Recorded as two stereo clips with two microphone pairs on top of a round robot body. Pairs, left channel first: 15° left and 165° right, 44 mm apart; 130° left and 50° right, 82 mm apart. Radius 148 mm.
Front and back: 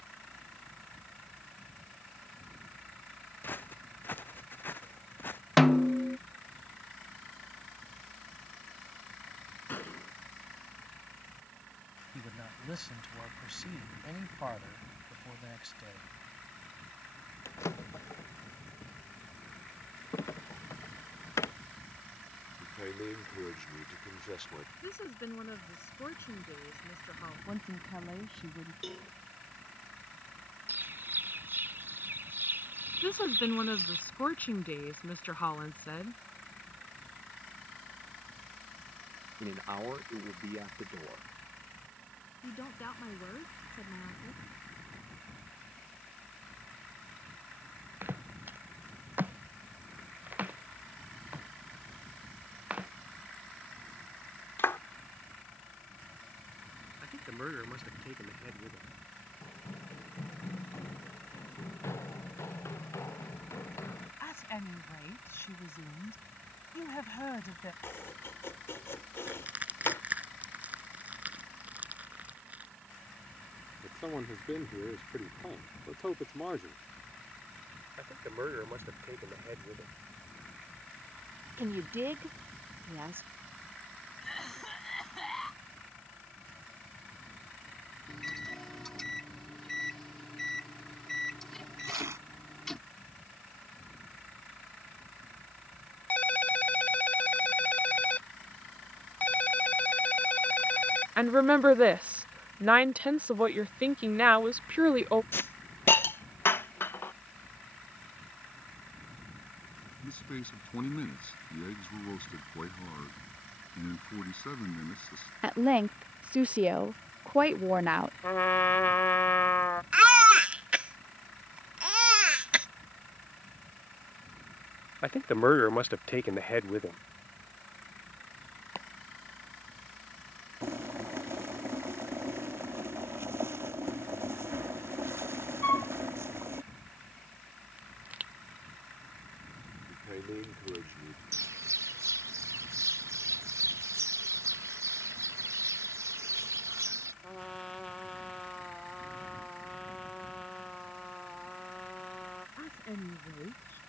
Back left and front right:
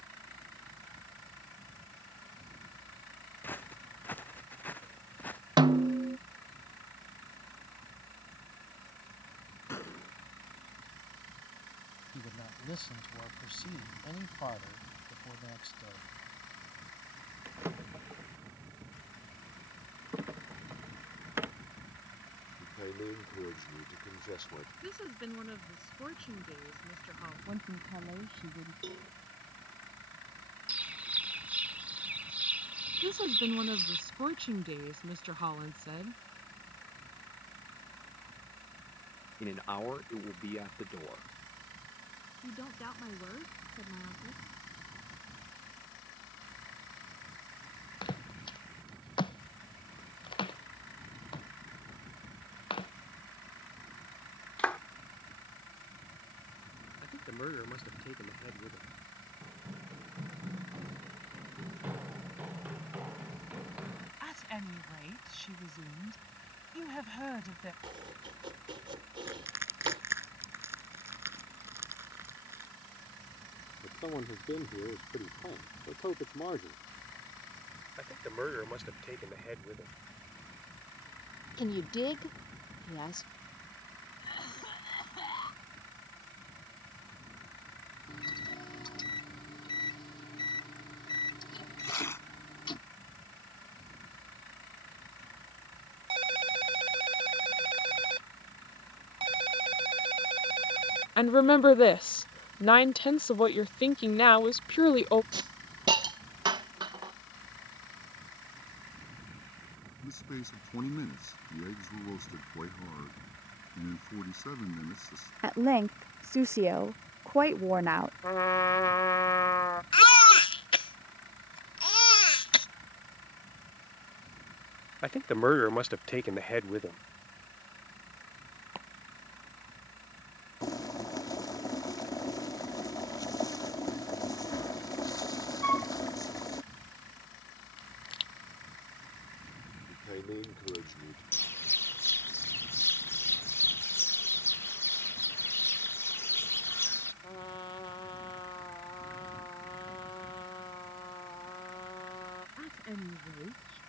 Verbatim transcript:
He would not listen to our proceeding any farther before the next day. He kindly encouraged me to confess my... This has been one of the scorching days, Mister Hall. Once in Calais, she wouldn't... This has been one of the scorching days, Mister Holland said. In an hour, it will be at the door. You don't doubt my word? Said my uncle. I think the murderer must have taken the head with him. At any rate, she resumed, you have heard of the... That someone has been here is pretty plain. Let's hope it's Marjorie. I think the murderer must have taken the head with him. Can you dig? He asked. And remember this, nine-tenths of what you're thinking now is purely open. In the space of twenty minutes, the eggs were roasted quite hard, and in forty-seven minutes... The... At length, Susio, quite worn out, I think the murderer must have taken the head with him. He kindly encouraged me to... At any rate,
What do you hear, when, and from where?
3.4 s footsteps: 60° left; by 5.4 s 55° left
5.6 s a snare drum: 65° right
9.7 s a gunshot: 65° left
12.1 s a man speaking: 115° left
17.4 s a drawer: 10° left
22.6 s a man speaking: 95° left
24.8 s a woman speaking: 30° left
27.5 s a woman speaking: 65° right
28.8 s a cowbell: 85° right
30.7 s a bird: 125° right
33.0 s a woman speaking: 35° right
39.4 s a man speaking: 170° right
42.4 s a woman speaking: 60° left
48.0 s footsteps: 150° left; by 52.9 s 135° left
54.6 s a clap: 55° left
57.0 s a man speaking: 120° left
59.4 s running footsteps: 10° left; by 64.1 s 25° left
64.2 s a woman speaking: 40° left
67.8 s chopping: 20° right
69.3 s crushing: 110° right
73.8 s a man speaking: 105° left
78.0 s a man speaking: 140° right
81.6 s a woman speaking: 155° left
84.2 s a cough: 100° left
88.1 s a microwave: 100° left
91.8 s tearing paper: 170° right
96.1 s a ringtone: 45° right
101.2 s a woman speaking: 135° left
105.3 s a hiss: 20° right
110.0 s a man speaking: 75° left
115.4 s a woman speaking: 110° right
118.2 s a trumpet: 65° left
119.9 s a baby crying: 130° left
125.0 s a man speaking: 55° left
128.8 s chopping: 15° left
130.6 s boiling: 170° left
135.6 s a flute: 55° left
137.8 s a pop: 140° left
139.9 s a man speaking: 160° left
141.3 s a bird: 170° right
147.2 s a trumpet: 95° left
152.6 s a woman speaking: 50° left